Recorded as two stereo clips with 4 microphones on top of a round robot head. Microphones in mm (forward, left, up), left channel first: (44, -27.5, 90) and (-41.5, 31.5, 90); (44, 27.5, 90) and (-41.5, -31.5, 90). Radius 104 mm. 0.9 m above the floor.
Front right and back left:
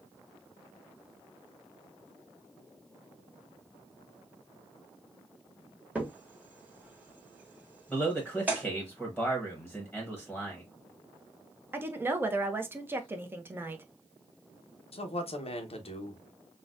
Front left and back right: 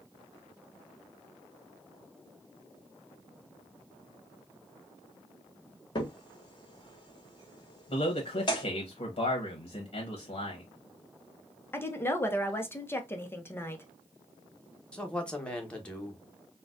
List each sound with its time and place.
6.0 s a crack: 70° left, 1.4 m
7.9 s a man speaking: 50° left, 1.1 m
11.7 s a woman speaking: 90° left, 0.8 m
14.9 s a man speaking: 45° right, 0.8 m